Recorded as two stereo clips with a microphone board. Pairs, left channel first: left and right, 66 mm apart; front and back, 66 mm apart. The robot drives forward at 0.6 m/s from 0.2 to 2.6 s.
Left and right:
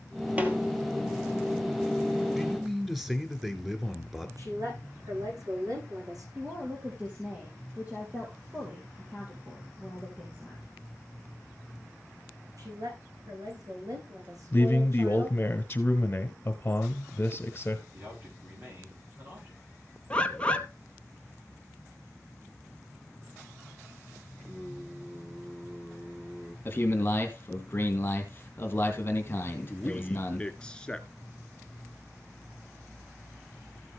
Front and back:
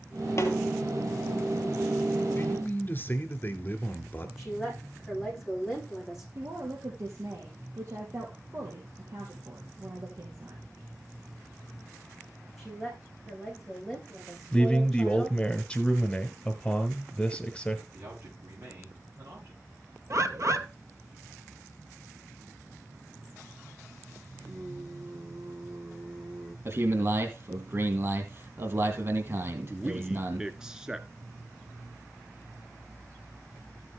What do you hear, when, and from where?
0.4 s a snare drum: 25° right, 1.5 m; by 0.6 s 30° right, 1.4 m
2.4 s a man speaking: 5° right, 1.4 m
4.4 s a woman speaking: 95° right, 7 m
6.3 s a woman speaking: 150° right, 3.5 m
12.6 s a woman speaking: 95° right, 6 m
14.5 s a man speaking: 65° left, 1.2 m
17.9 s a man speaking: 140° right, 7 m
20.1 s a bird: 160° left, 0.8 m
24.4 s singing: 145° right, 3.5 m
26.6 s a man speaking: 140° left, 3 m
29.7 s a man speaking: 125° left, 1.1 m